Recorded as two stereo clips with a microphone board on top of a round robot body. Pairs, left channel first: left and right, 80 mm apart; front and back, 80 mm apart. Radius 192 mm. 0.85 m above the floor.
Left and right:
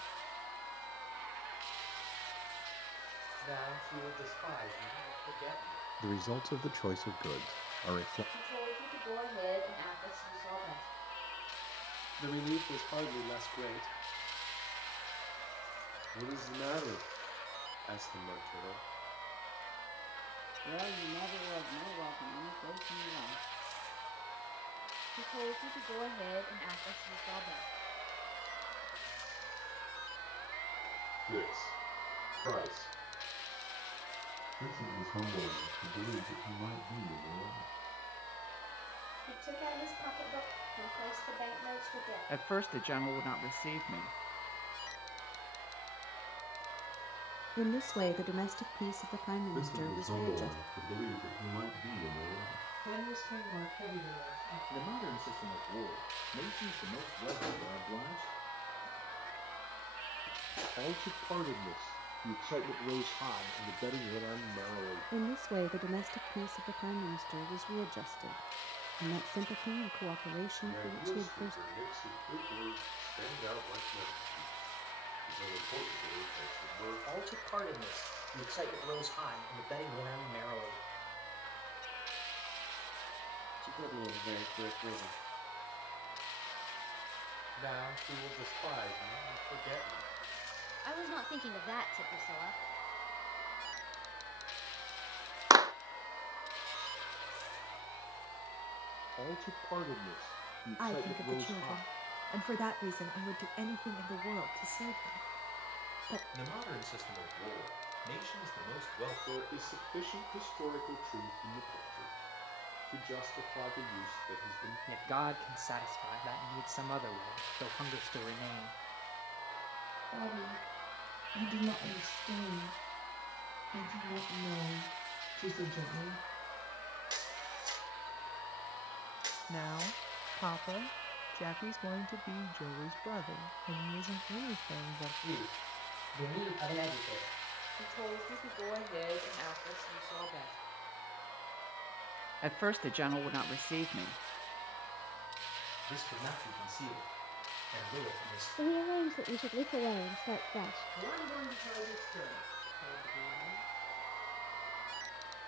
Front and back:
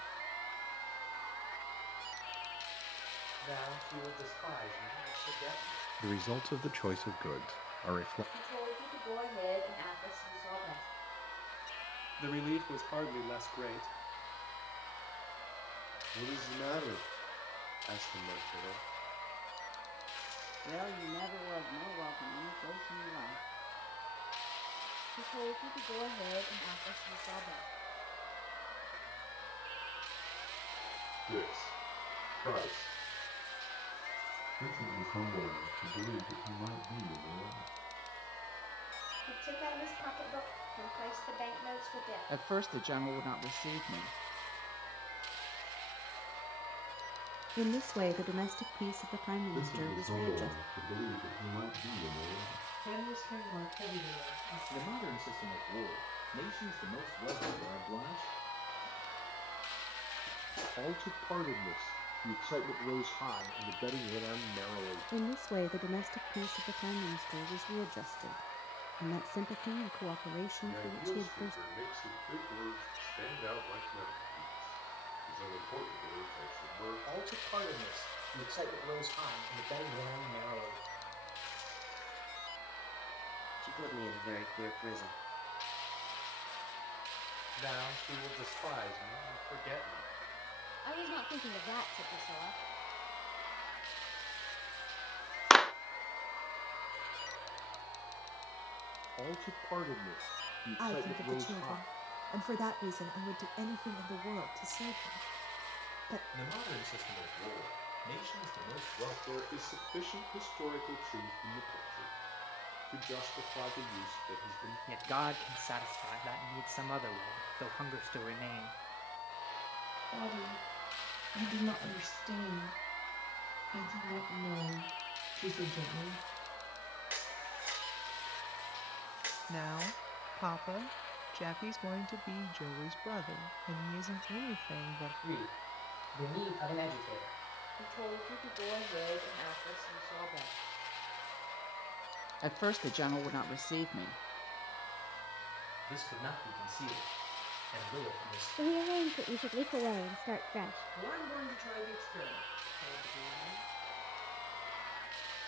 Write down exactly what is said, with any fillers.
Now she will despise me and forget me. The results of the choice of good are reflected. He told you to go ahead and act as you saw best. The relief was hardly less great. "What is the matter?" asked the Mud Turtle. "Well, you never was more welcome any place in your life." He told you to go ahead and act as you saw best. six. Christ. Vincent was humble enough to believe that he might be in their way. He took out his pocketbook and placed the banknotes together. At first, the general would not receive me. In this way, the domestic peace of the Prime Minister was, was readjusted. To believe that he might be in their way. Chinese can work everywhere. In a modern system of war, nations the most wealthy are obliged. All took part in this. The excitement rose high, and the betting went on merrily. In this way, the domestic peace of the Prime Minister was readjusted, and that sympathy and cooperation for which he had first... The ideal speaker makes his big words stand out like mountain peaks. His unimportant words are submerged. All took part in this. The excitement rose high, and the betting went on merrily. She put me in a very queer prison. Now she will despise me and forget me. I was not thinking of that, said Priscilla. All took part in this. The excitement I think of the children, high. And for that reason I would do anything in the world to save them. But in a modern system of war, nations the most wealthy... There is sufficient historical truth in the picture to justify the use that has been... Yet God can satisfy that need some other way, though hunger still remain. Bobby, I do not understand. I do not know, she said gently. Now, Papa, Jaffy's going to be Joey's brother, and he isn't anything but... three. The need of an educator. He told you to go ahead and act as you saw best. At first, the general would not receive me. This could not be concealed, and Lilith was... So he arranged that you should leap away and start fresh. Well, I'm going to try the experiment, declared the Blue Rose.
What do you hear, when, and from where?
3.4 s a man speaking: 35° right, 5 m; by 5.8 s 65° right, 6 m
6.0 s a man speaking: 75° left, 0.6 m
8.3 s a woman speaking: 55° right, 5.5 m
12.2 s a man speaking: 60° left, 1.9 m
16.1 s a man speaking: 35° right, 2.5 m
20.6 s a man speaking: 105° right, 1.9 m
25.2 s a woman speaking: 20° right, 2.5 m
31.3 s a man speaking: 45° right, 8.5 m
34.6 s a man speaking: 55° right, 7.5 m
39.3 s a woman speaking: 75° right, 6.5 m
42.3 s a woman speaking: 155° left, 0.8 m
47.6 s a woman speaking: 125° left, 1.2 m
49.5 s a man speaking: 150° right, 6.5 m
52.9 s a woman speaking: 75° right, 7 m
54.7 s a man speaking: 30° left, 3 m
57.3 s a door slam: 15° right, 9.5 m
60.8 s a man speaking: 80° right, 1.6 m
65.1 s a woman speaking: 50° right, 0.5 m
70.6 s a man speaking: 70° right, 6 m
77.1 s a man speaking: 155° right, 3.5 m
83.6 s a man speaking: 80° right, 2.5 m
87.6 s a man speaking: 80° right, 4 m
90.8 s a woman speaking: 10° right, 1.8 m
95.5 s a clap: 85° right, 0.6 m
99.2 s a man speaking: 60° left, 1.1 m
100.8 s a woman speaking: 150° right, 1.4 m
106.3 s a man speaking: 5° left, 4.5 m
109.3 s a man speaking: 95° right, 2.5 m
114.9 s a man speaking: 120° right, 1.8 m
120.1 s a woman speaking: 95° right, 5 m
127.1 s a camera shutter: 115° right, 2 m
129.5 s a woman speaking: 95° left, 0.7 m
135.2 s a man speaking: 40° right, 5.5 m
137.8 s a woman speaking: 5° left, 4 m
142.4 s a woman speaking: 25° right, 0.8 m
145.9 s a man speaking: 105° right, 7 m
148.6 s a woman speaking: 115° left, 0.5 m
150.9 s a woman speaking: 100° right, 6.5 m